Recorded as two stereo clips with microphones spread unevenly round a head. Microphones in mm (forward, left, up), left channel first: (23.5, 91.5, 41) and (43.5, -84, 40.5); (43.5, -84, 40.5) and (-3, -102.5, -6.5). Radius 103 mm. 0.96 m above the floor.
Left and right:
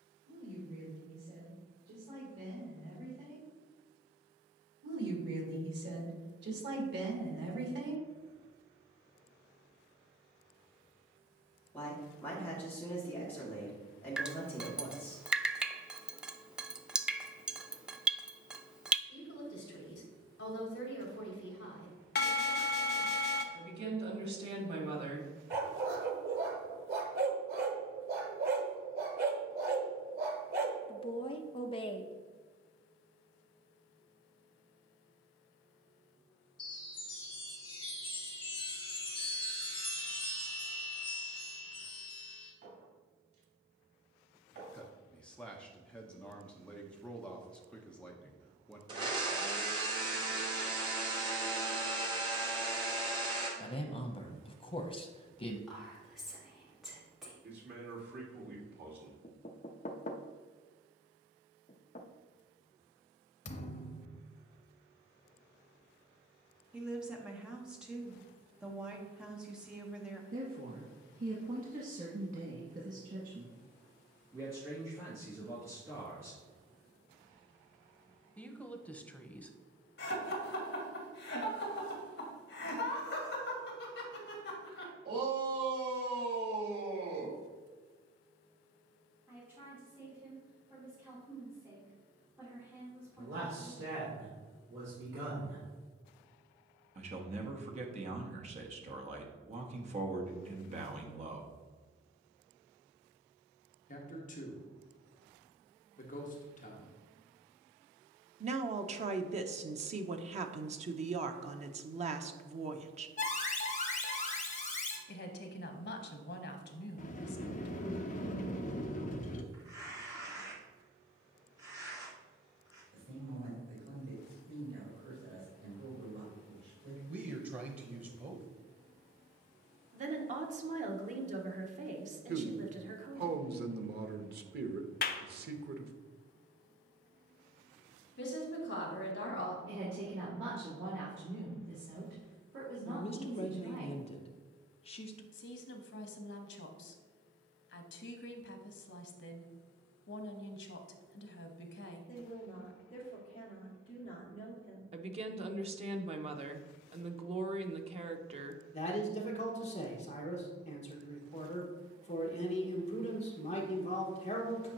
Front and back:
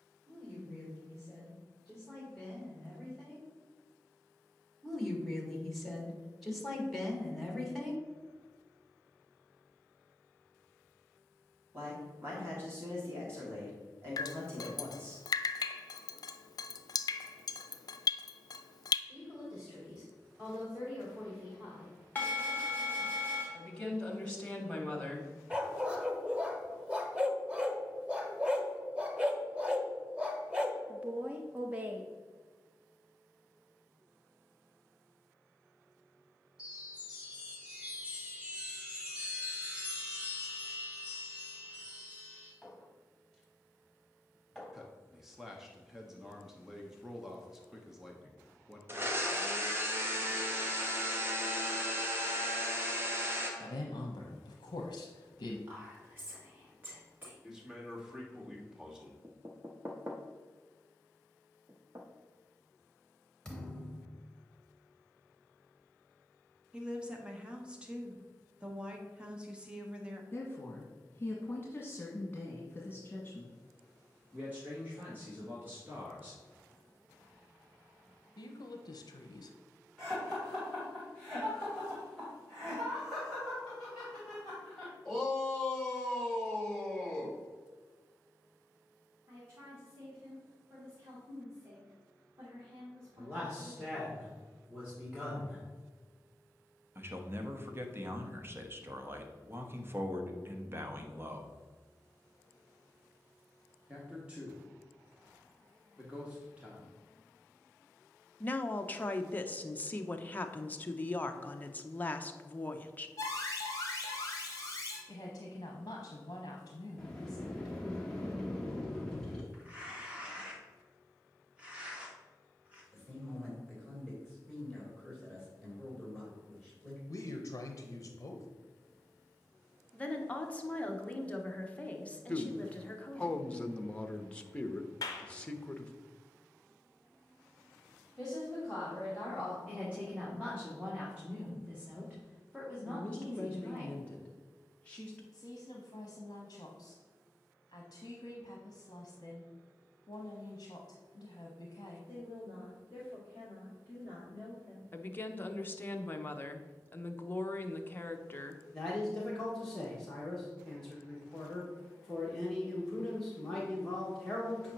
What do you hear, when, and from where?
0.3 s a woman speaking: 80° right, 2.5 m
4.8 s a woman speaking: 80° right, 2.5 m
11.7 s a man speaking: 175° left, 1.9 m
14.2 s dripping: 5° right, 0.5 m
19.1 s a woman speaking: 120° left, 2 m
22.1 s an alarm: 115° left, 0.7 m
23.5 s a woman speaking: 65° right, 2 m
25.5 s a dog barking: 60° right, 1.1 m
30.9 s a woman speaking: 160° left, 0.5 m
36.6 s a chime: 160° left, 1.3 m
42.6 s a clink: 65° right, 2.5 m
44.7 s a man speaking: straight behind, 0.7 m
48.9 s a blender: 150° right, 1.1 m
53.6 s a man speaking: 50° left, 0.7 m
55.7 s whispering: 170° right, 2.5 m
57.4 s a man speaking: 110° right, 2.5 m
59.2 s knocking: 150° left, 0.5 m
63.5 s a thud: 55° left, 0.5 m
66.7 s a woman speaking: 170° right, 1.0 m
70.3 s a woman speaking: 50° right, 1.7 m
74.3 s a man speaking: 155° right, 1.9 m
78.4 s a woman speaking: 25° left, 0.8 m
80.0 s laughter: 120° left, 2 m
85.0 s a shout: 75° right, 2.5 m
89.3 s a woman speaking: 160° right, 2.5 m
93.2 s a man speaking: 95° right, 2.5 m
97.0 s a man speaking: 140° right, 1.0 m
103.9 s a man speaking: 140° left, 1.2 m
108.4 s a woman speaking: 85° right, 0.7 m
113.2 s an alarm: 95° left, 1.1 m
115.1 s a woman speaking: 95° left, 1.0 m
117.0 s a sliding door: 135° left, 0.6 m
119.5 s tearing paper: 155° right, 1.6 m
122.9 s a man speaking: 75° right, 3 m
127.1 s a man speaking: 40° right, 0.8 m
129.9 s a woman speaking: 85° right, 1.1 m
132.3 s a man speaking: 55° right, 0.8 m
135.0 s a clap: 90° left, 0.5 m
138.2 s a woman speaking: 115° left, 2 m
139.7 s a woman speaking: 100° right, 2.5 m
142.8 s a woman speaking: 135° left, 0.5 m
145.3 s a woman speaking: 90° left, 0.9 m
152.1 s a woman speaking: 155° left, 1.9 m
154.9 s a woman speaking: 80° right, 0.8 m
158.7 s a man speaking: 140° left, 1.4 m